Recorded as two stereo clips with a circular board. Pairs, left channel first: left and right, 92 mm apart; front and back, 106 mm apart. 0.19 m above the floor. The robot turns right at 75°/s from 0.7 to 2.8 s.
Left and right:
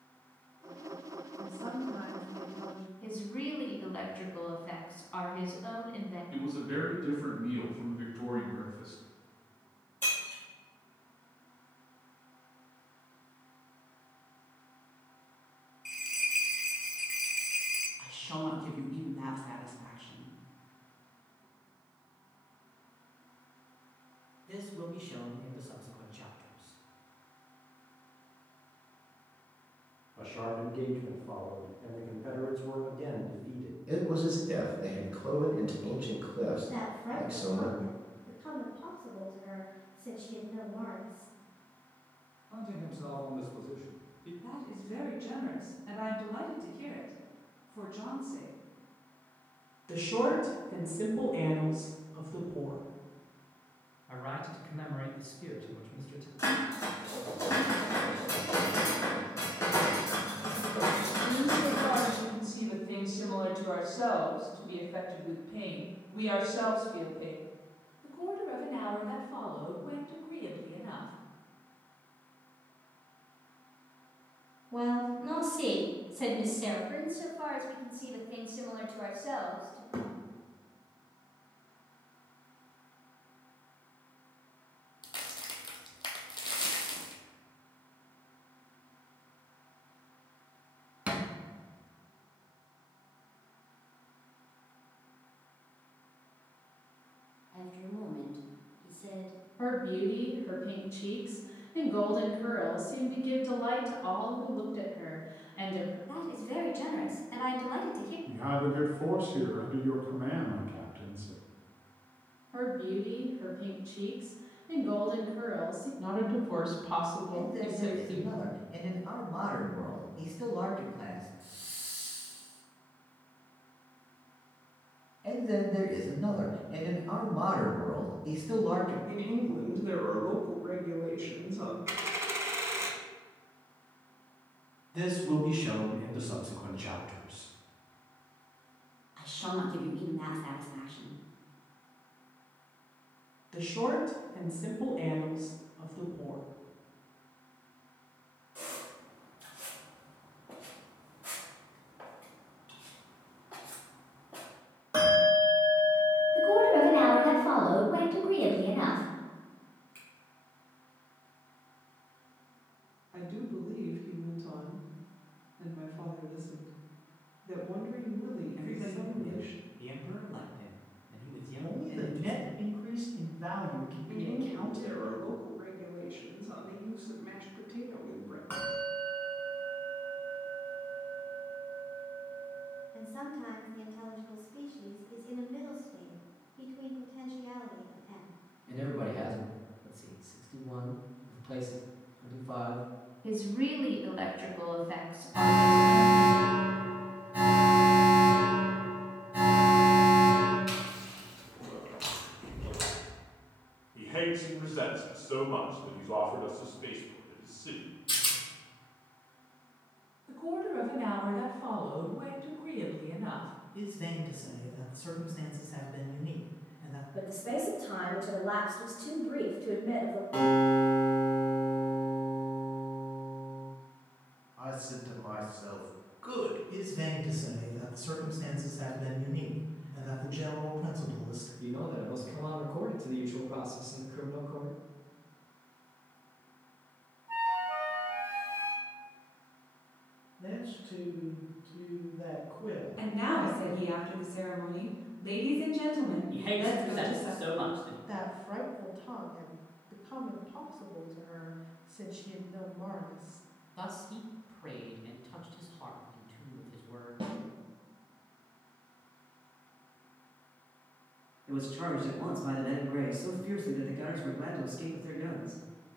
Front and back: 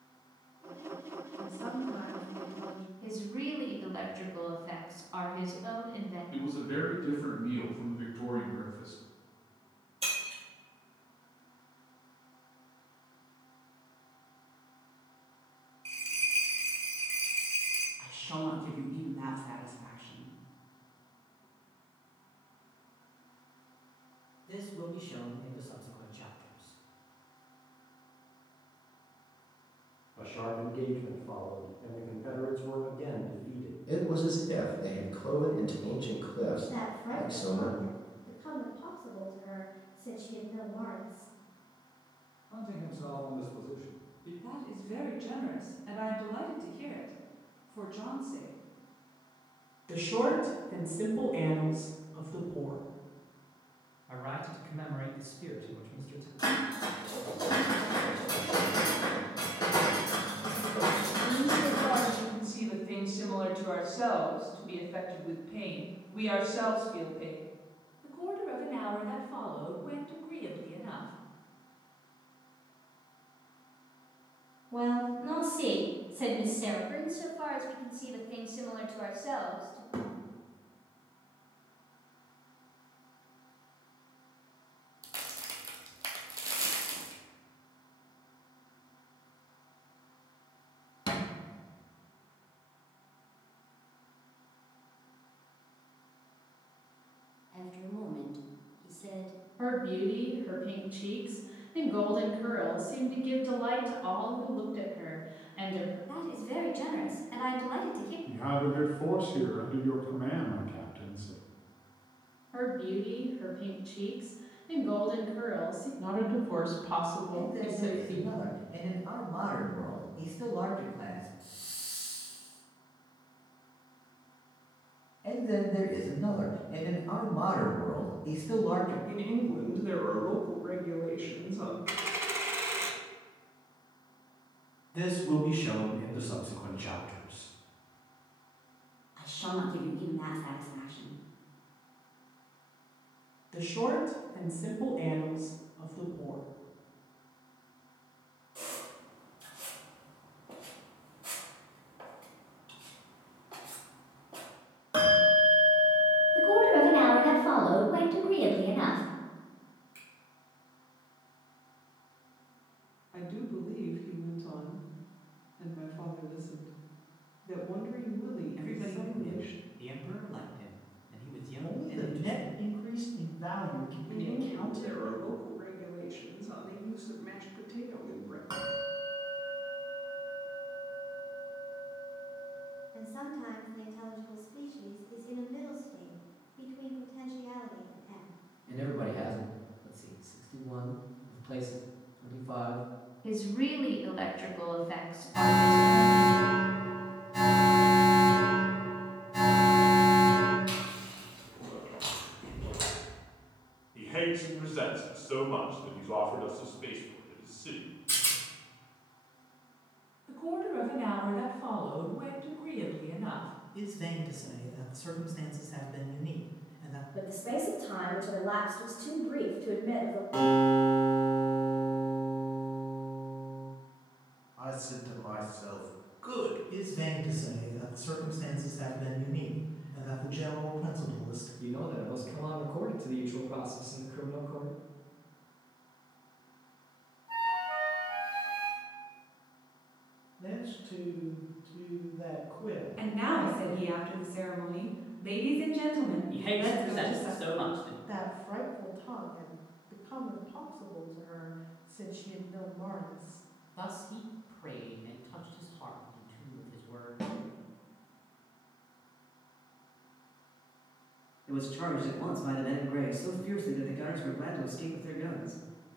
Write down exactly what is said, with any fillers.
And sometimes his really electrical effects are his own invention. It was a very different meal from the Victorian breakfast. I shall not give you even that satisfaction. This will be shown in the subsequent chapters. A sharp engagement followed, and the Confederates were again defeated. It was as if they had cloven into ancient cliffs. That frightened her had become impossible to her since she had known Lawrence. Hunting himself on this position. That is very generous, and I am delighted to hear it, for John's sake. The short and simple annals of the poor. I write to commemorate the spirit in which Mister It's hard to conceive a thing similar to ourselves to be affected with pain. We ourselves feel pain. The quarter of an hour that followed went agreeably enough. Well, we'll see, said Miss Sarah. For insofar as we conceive a thing similar to ourselves, to After a moment, he said, her beauty, her pink cheeks, and golden curls seemed to give delight to all who looked at her, and of her. That is very generous, and I am delighted to hear. You have a good force here under your command, my captain said. Her beauty, her pink cheeks, and golden curls seemed not a divorce possible. And there is another, and in our modern world, a still larger class. And then there is another, and in our modern world, a still larger. In England, there are local regulations on. This will be shown in the subsequent chapters. I shall not give you even that satisfaction. The short and simple annals of the poor. That wandering Willie, everybody knew the emperor liked him, and he was young. Only the net increase in value can be accounted. There are local regulations on the use of mashed potato in bread. And sometimes the intelligible species is in a middle state between potentiality and end. And everybody has it. Let's see, sixty-one, replace it, twenty-five. His really electrical effects are He hates and resents it so much that he's offered us a spaceport at his city. The quarter of an hour that followed went agreeably enough. It is vain to say that the circumstances have been unique, and that but the space of time which had elapsed was too brief to admit of a I said to myself, good. It is vain to say that the circumstances have been unique, and that the general principle is to... You know that it must come on according to the usual process in the criminal court. Let's to, to that quill. And now, said he after the ceremony, ladies and gentlemen, he hates and resents so much that... That frightful tongue had become impossible to her since she had known Marius. Thus he prayed and touched his heart in two of his words. It was charged at once by the men of Grey, so fiercely that the guards were glad to escape with their guns.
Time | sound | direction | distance
1.4 | a woman speaking | 100° right | 1.8 m
3.0 | a woman speaking | 155° left | 1.2 m
6.3 | a man speaking | 15° right | 1.8 m
10.0 | breaking glass | 160° left | 2.0 m
15.8 | a bell | 175° right | 0.5 m
18.0 | a woman speaking | 175° right | 1.1 m
24.5 | a man speaking | 10° right | 1.4 m
30.2 | a man speaking | 5° left | 1.5 m
33.9 | a man speaking | 15° right | 1.7 m
36.7 | a woman speaking | 20° left | 1.2 m
42.5 | a man speaking | 5° left | 1.7 m
44.4 | a woman speaking | 95° left | 1.7 m
49.9 | a woman speaking | 125° left | 1.9 m
54.1 | a man speaking | 145° left | 1.1 m
56.4 | dishes clattering | 40° left | 1.3 m
61.2 | a woman speaking | 105° left | 1.8 m
68.0 | a woman speaking | 80° left | 1.5 m
74.7 | a woman speaking | 175° right | 1.3 m
76.9 | a woman speaking | 125° right | 1.1 m
79.9 | a thud | 145° right | 1.6 m
85.0 | a crack | 125° left | 0.9 m
91.1 | a thud | 20° right | 0.8 m
97.5 | a woman speaking | 85° left | 1.1 m
99.6 | a woman speaking | 120° left | 1.5 m
106.1 | a woman speaking | 55° left | 1.2 m
108.3 | a man speaking | 60° right | 1.2 m
112.5 | a woman speaking | 85° right | 1.2 m
116.0 | a woman speaking | 160° right | 1.1 m
117.3 | a man speaking | 170° left | 1.1 m
121.4 | a hiss | 25° right | 1.0 m
125.2 | a man speaking | 15° right | 1.0 m
129.1 | a woman speaking | 125° right | 1.2 m
131.9 | a dropped coin | 130° right | 0.5 m
134.9 | a man speaking | 25° right | 1.3 m
139.2 | a woman speaking | 10° left | 1.4 m
143.5 | a woman speaking | 25° left | 1.3 m
148.6 | a squeak | 155° right | 1.9 m
154.9 | a bell | 140° right | 1.8 m
156.3 | a woman speaking | 45° left | 1.4 m
159.9 | a finger snap | 140° left | 1.7 m
163.1 | a woman speaking | 60° right | 1.2 m
168.6 | a man speaking | 100° left | 1.1 m
171.6 | a man speaking | 15° right | 1.8 m
174.1 | a woman speaking | 145° right | 1.4 m
178.5 | a bell | 150° left | 1.1 m
182.9 | a woman speaking | 40° left | 1.8 m
188.7 | a man speaking | straight behind | 2.0 m
193.2 | a woman speaking | 65° right | 1.0 m
195.3 | an alarm | 90° right | 0.9 m
200.7 | chewing | straight behind | 1.6 m
203.9 | a man speaking | 80° left | 1.8 m
208.1 | a rattle | 65° left | 1.1 m
210.3 | a woman speaking | 130° right | 1.9 m
213.7 | a man speaking | 90° left | 1.2 m
217.1 | a woman speaking | 130° left | 1.7 m
220.3 | a guitar | 45° left | 1.5 m
224.6 | a man speaking | 145° right | 1.2 m
226.7 | a man speaking | 55° right | 1.5 m
231.6 | a man speaking | 120° right | 1.9 m
237.3 | a flute | 150° right | 0.8 m
240.4 | a man speaking | 45° left | 1.4 m
243.0 | a woman speaking | 110° left | 1.7 m
246.3 | a man speaking | 110° right | 1.1 m
248.1 | a woman speaking | 160° right | 1.0 m
253.8 | a man speaking | 15° left | 1.1 m
257.2 | a snare drum | 90° right | 1.1 m
261.5 | a man speaking | 50° right | 1.2 m